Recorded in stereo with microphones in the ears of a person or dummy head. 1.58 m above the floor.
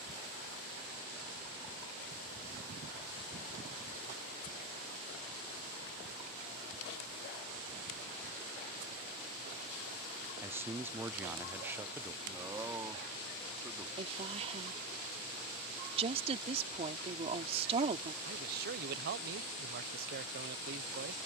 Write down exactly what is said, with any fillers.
As soon as Morgiana had shut the door. No. If I had. Just at this point, they were all startled. I was sure you would help me, remarked the Scarecrow in a pleased voice.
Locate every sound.
10.4 s a man speaking: 15° right (ahead or behind)
12.2 s a man speaking: 15° right (ahead or behind)
14.0 s a woman speaking: 30° right (ahead or behind)
18.2 s a man speaking: 50° right (ahead or behind)